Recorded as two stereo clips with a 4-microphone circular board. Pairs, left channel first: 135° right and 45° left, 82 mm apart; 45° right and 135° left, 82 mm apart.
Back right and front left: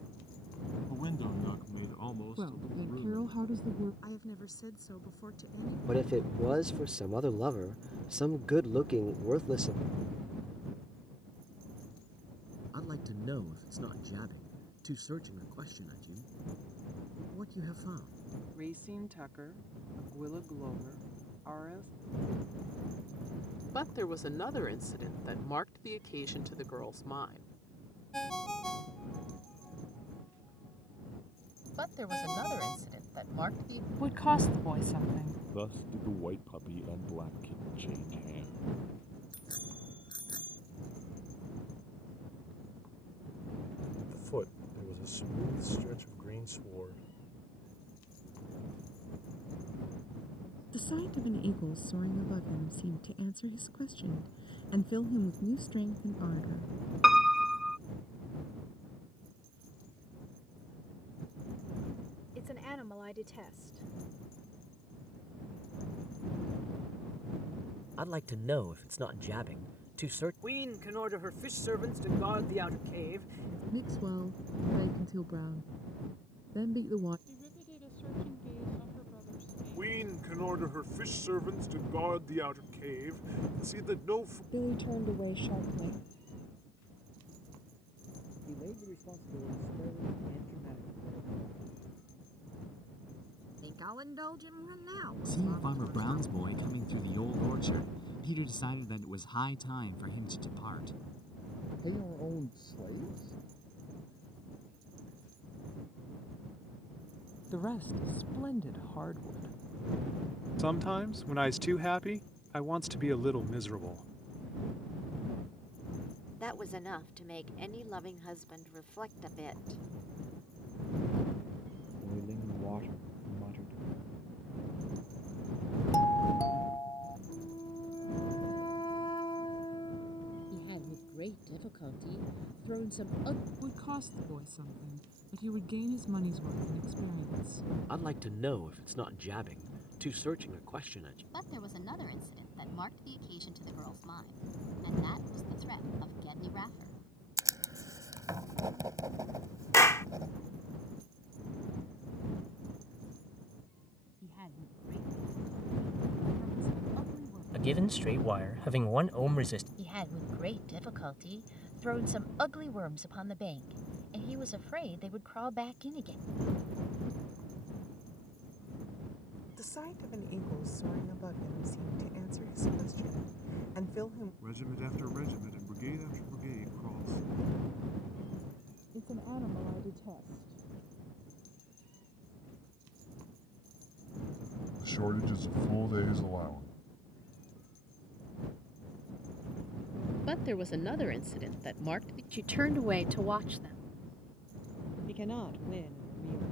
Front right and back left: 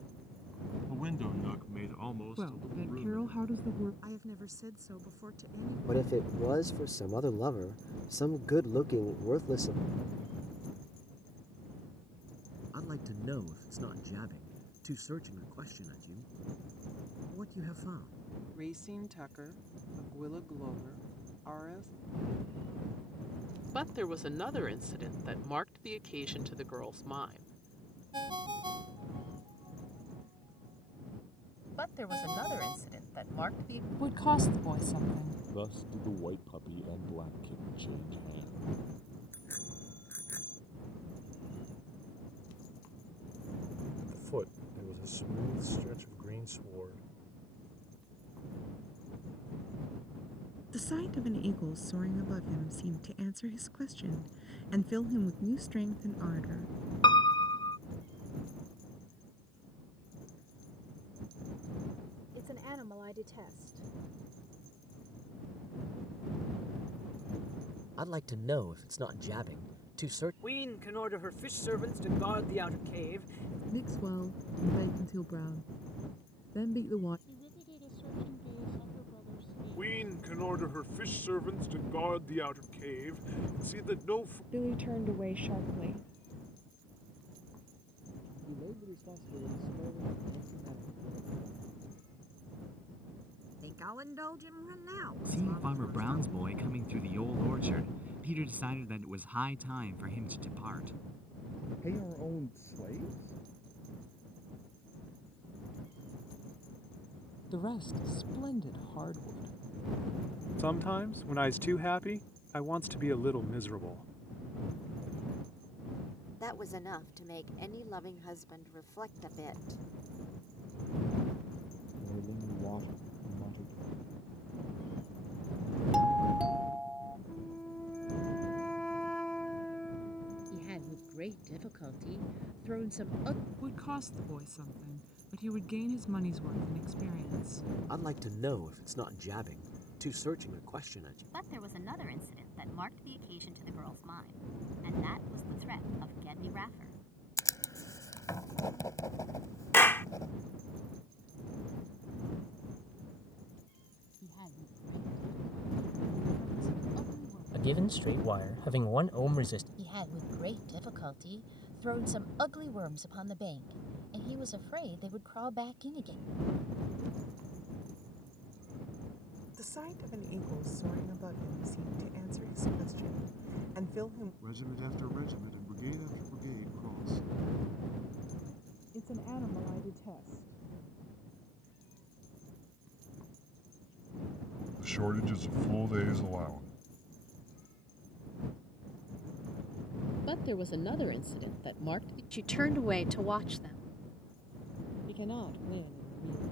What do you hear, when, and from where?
0.9 s a man speaking: 155° right; by 3.4 s 125° right
2.4 s a woman speaking: 65° left
4.0 s a woman speaking: straight behind
5.9 s a man speaking: 30° right
12.7 s a man speaking: 85° left
18.6 s a woman speaking: 70° left
23.7 s a woman speaking: 155° right
28.1 s a ringtone: 140° left
31.8 s a woman speaking: 5° left
33.9 s a woman speaking: 60° right
35.5 s a man speaking: 65° right
39.3 s a bicycle bell: 110° right
44.0 s a man speaking: straight behind
50.7 s a woman speaking: 135° right
57.0 s a piano: 40° right
62.4 s a woman speaking: 135° left
68.0 s a man speaking: 105° left
70.4 s a man speaking: 5° left
73.7 s a woman speaking: 5° left
77.3 s a woman speaking: 60° right
79.8 s a man speaking: 10° left
84.5 s a woman speaking: 155° right
88.5 s a man speaking: 165° left
93.6 s a woman speaking: 80° left
95.2 s a man speaking: 155° right
101.8 s a man speaking: 105° right
107.5 s a woman speaking: 65° right
110.6 s a man speaking: 45° right
116.4 s a woman speaking: 65° right
122.0 s a man speaking: 25° right
125.9 s a doorbell: 155° right
127.3 s a flute: 125° right
130.5 s a woman speaking: 145° right
133.5 s a woman speaking: 50° left
137.9 s a man speaking: 110° left
141.3 s a woman speaking: 160° right
147.4 s writing: straight ahead
149.7 s a clap: 100° right
154.2 s a woman speaking: 20° right
157.5 s a man speaking: 50° right
159.8 s a woman speaking: 120° left
169.6 s a woman speaking: straight behind
174.4 s a man speaking: 100° left
178.9 s a woman speaking: 10° left
184.8 s a man speaking: 140° right
190.3 s a woman speaking: 50° right
192.3 s a woman speaking: 20° left
195.1 s a woman speaking: 60° right